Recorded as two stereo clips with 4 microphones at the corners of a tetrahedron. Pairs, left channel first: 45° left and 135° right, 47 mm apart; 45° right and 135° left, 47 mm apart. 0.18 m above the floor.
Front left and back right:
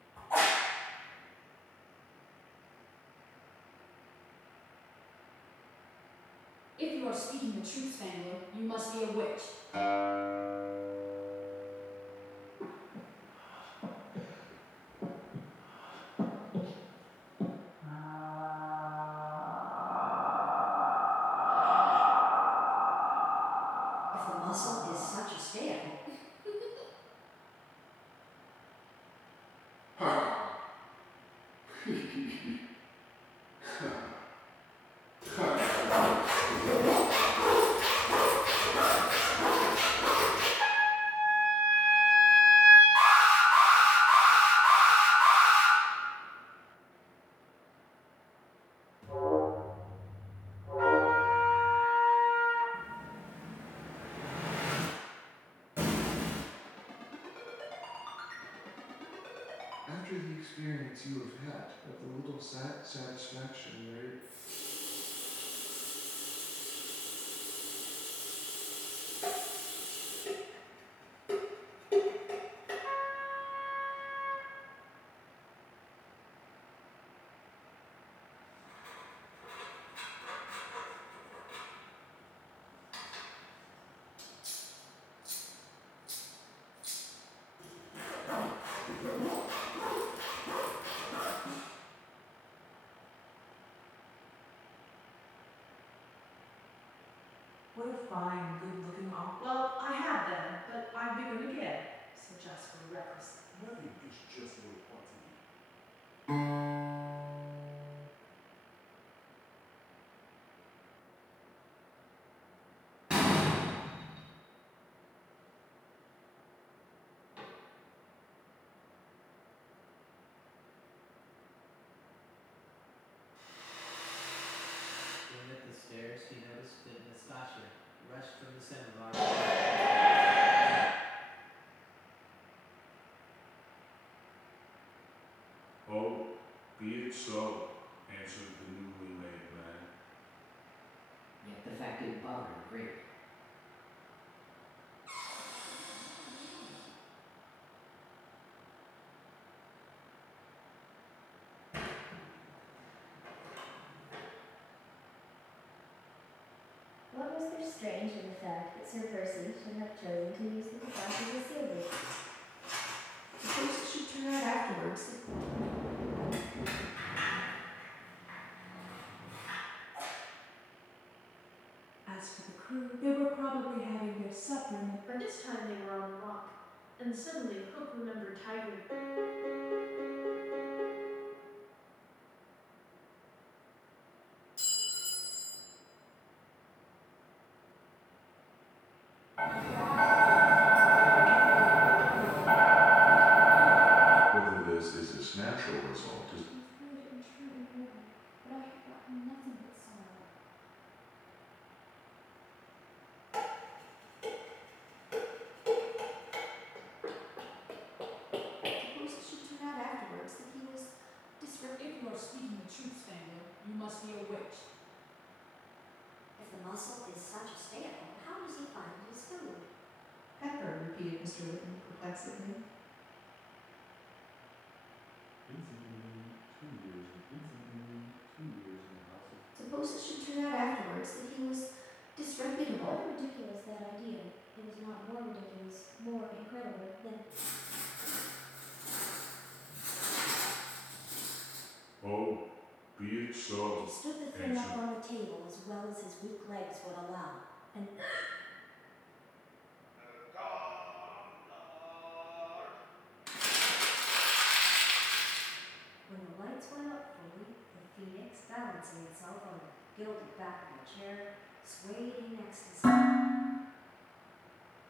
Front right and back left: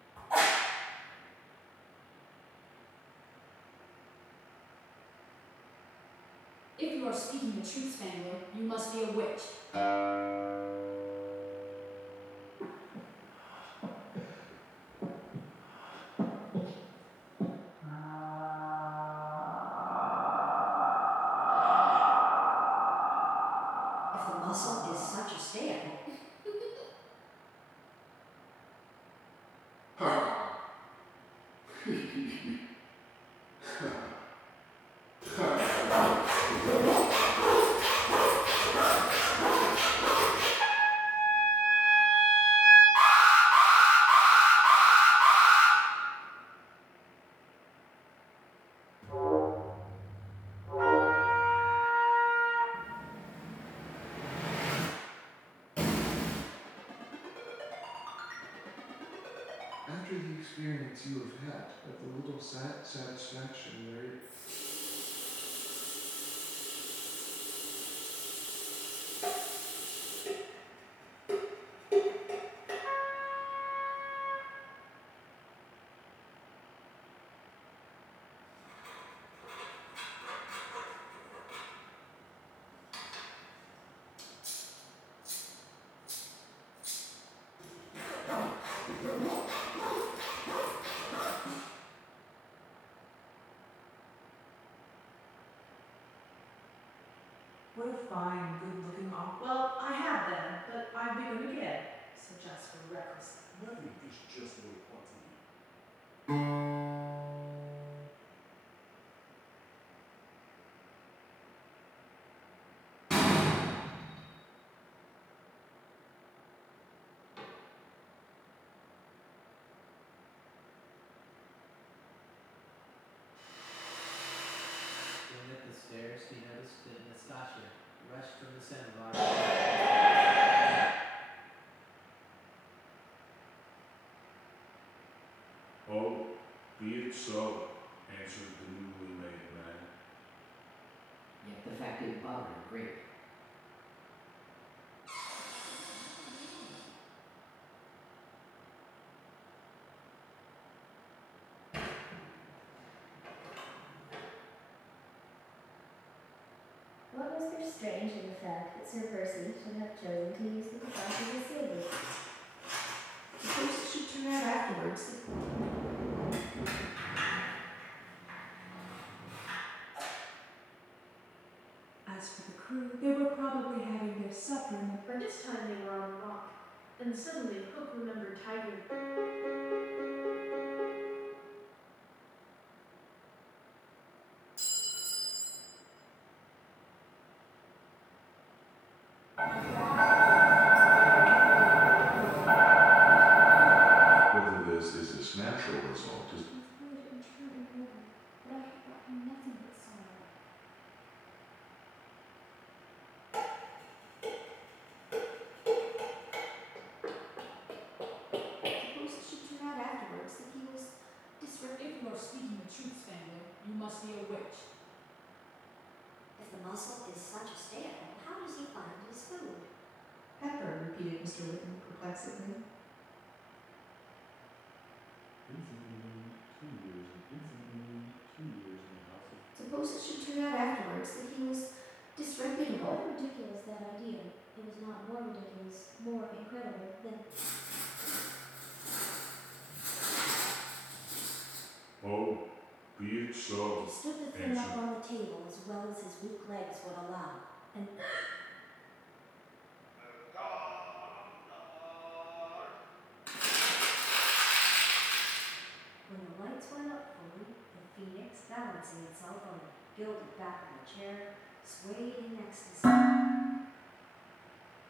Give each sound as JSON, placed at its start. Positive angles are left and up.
{"t": 0.2, "sound": "a crack", "azimuth_deg": 85, "distance_m": 2.0}
{"t": 6.8, "sound": "a woman speaking", "azimuth_deg": -150, "distance_m": 1.1}
{"t": 9.7, "sound": "a guitar", "azimuth_deg": -45, "distance_m": 1.9}
{"t": 12.6, "sound": "breathing", "azimuth_deg": 120, "distance_m": 1.1}
{"t": 17.8, "sound": "frying", "azimuth_deg": -115, "distance_m": 1.8}
{"t": 24.1, "sound": "a woman speaking", "azimuth_deg": 130, "distance_m": 1.6}
{"t": 26.1, "sound": "a giggle", "azimuth_deg": -105, "distance_m": 1.0}
{"t": 30.0, "sound": "laughter", "azimuth_deg": 35, "distance_m": 1.1}
{"t": 35.2, "sound": "a zipper", "azimuth_deg": 135, "distance_m": 1.6}
{"t": 40.6, "sound": "a trumpet", "azimuth_deg": -45, "distance_m": 1.6}
{"t": 43.0, "sound": "an alarm", "azimuth_deg": 155, "distance_m": 0.9}
{"t": 49.0, "sound": "an alarm", "azimuth_deg": -65, "distance_m": 0.9}
{"t": 50.8, "sound": "a trumpet", "azimuth_deg": 105, "distance_m": 1.1}
{"t": 52.7, "sound": "an explosion", "azimuth_deg": -100, "distance_m": 0.6}
{"t": 56.5, "sound": "a ringtone", "azimuth_deg": 110, "distance_m": 1.0}
{"t": 59.9, "sound": "a man speaking", "azimuth_deg": 100, "distance_m": 1.8}
{"t": 64.2, "sound": "a running tap", "azimuth_deg": -5, "distance_m": 1.1}
{"t": 69.2, "sound": "dishes clattering", "azimuth_deg": 90, "distance_m": 1.8}
{"t": 72.8, "sound": "a trumpet", "azimuth_deg": 120, "distance_m": 0.5}
{"t": 78.4, "sound": "writing", "azimuth_deg": 35, "distance_m": 1.0}
{"t": 84.4, "sound": "a dropped coin", "azimuth_deg": 125, "distance_m": 1.6}
{"t": 87.6, "sound": "a zipper", "azimuth_deg": 30, "distance_m": 0.7}
{"t": 91.5, "sound": "a snare drum", "azimuth_deg": 40, "distance_m": 0.9}
{"t": 97.8, "sound": "a woman speaking", "azimuth_deg": -55, "distance_m": 1.4}
{"t": 99.4, "sound": "a woman speaking", "azimuth_deg": 120, "distance_m": 1.9}
{"t": 103.5, "sound": "a man speaking", "azimuth_deg": 35, "distance_m": 1.3}
{"t": 106.3, "sound": "a guitar", "azimuth_deg": 105, "distance_m": 1.6}
{"t": 113.1, "sound": "a door slam", "azimuth_deg": -105, "distance_m": 0.8}
{"t": 117.4, "sound": "a cupboard door", "azimuth_deg": -135, "distance_m": 1.0}
{"t": 123.3, "sound": "a hair dryer", "azimuth_deg": 10, "distance_m": 1.7}
{"t": 125.3, "sound": "a man speaking", "azimuth_deg": -55, "distance_m": 1.8}
{"t": 129.1, "sound": "a shout", "azimuth_deg": 135, "distance_m": 2.0}
{"t": 135.9, "sound": "a man speaking", "azimuth_deg": -30, "distance_m": 1.7}
{"t": 141.4, "sound": "a man speaking", "azimuth_deg": -5, "distance_m": 1.1}
{"t": 145.1, "sound": "a cupboard door", "azimuth_deg": -115, "distance_m": 1.0}
{"t": 151.7, "sound": "a sliding door", "azimuth_deg": -155, "distance_m": 0.8}
{"t": 157.1, "sound": "a woman speaking", "azimuth_deg": -70, "distance_m": 1.5}
{"t": 160.8, "sound": "scissors", "azimuth_deg": 95, "distance_m": 1.4}
{"t": 163.4, "sound": "a woman speaking", "azimuth_deg": 105, "distance_m": 2.0}
{"t": 165.3, "sound": "a bell", "azimuth_deg": 110, "distance_m": 1.6}
{"t": 167.0, "sound": "a sliding door", "azimuth_deg": 50, "distance_m": 1.2}
{"t": 169.8, "sound": "a crack", "azimuth_deg": -130, "distance_m": 0.5}
{"t": 172.1, "sound": "a woman speaking", "azimuth_deg": -175, "distance_m": 1.4}
{"t": 175.1, "sound": "a woman speaking", "azimuth_deg": -25, "distance_m": 1.4}
{"t": 178.9, "sound": "a piano", "azimuth_deg": -95, "distance_m": 1.0}
{"t": 184.6, "sound": "a clink", "azimuth_deg": 110, "distance_m": 1.5}
{"t": 189.4, "sound": "tapping", "azimuth_deg": 0, "distance_m": 1.4}
{"t": 194.3, "sound": "a man speaking", "azimuth_deg": 100, "distance_m": 1.1}
{"t": 196.5, "sound": "a woman speaking", "azimuth_deg": 30, "distance_m": 1.0}
{"t": 203.3, "sound": "dishes clattering", "azimuth_deg": -20, "distance_m": 1.5}
{"t": 206.8, "sound": "running footsteps", "azimuth_deg": -115, "distance_m": 0.8}
{"t": 208.8, "sound": "a woman speaking", "azimuth_deg": -35, "distance_m": 1.1}
{"t": 211.8, "sound": "a woman speaking", "azimuth_deg": -20, "distance_m": 1.8}
{"t": 216.4, "sound": "a woman speaking", "azimuth_deg": 40, "distance_m": 1.3}
{"t": 220.4, "sound": "a woman speaking", "azimuth_deg": 115, "distance_m": 1.6}
{"t": 225.5, "sound": "a man speaking", "azimuth_deg": -40, "distance_m": 1.9}
{"t": 227.3, "sound": "a man speaking", "azimuth_deg": 30, "distance_m": 1.7}
{"t": 229.6, "sound": "a woman speaking", "azimuth_deg": 110, "distance_m": 1.9}
{"t": 232.8, "sound": "a woman speaking", "azimuth_deg": -5, "distance_m": 1.1}
{"t": 237.3, "sound": "writing", "azimuth_deg": 95, "distance_m": 1.8}
{"t": 242.0, "sound": "a man speaking", "azimuth_deg": 85, "distance_m": 1.5}
{"t": 243.8, "sound": "a woman speaking", "azimuth_deg": 110, "distance_m": 1.2}
{"t": 248.0, "sound": "breathing", "azimuth_deg": 180, "distance_m": 0.8}
{"t": 250.0, "sound": "singing", "azimuth_deg": -90, "distance_m": 1.0}
{"t": 253.3, "sound": "crumpling", "azimuth_deg": -25, "distance_m": 0.6}
{"t": 256.1, "sound": "a woman speaking", "azimuth_deg": -75, "distance_m": 1.0}
{"t": 262.8, "sound": "dishes clattering", "azimuth_deg": 90, "distance_m": 1.4}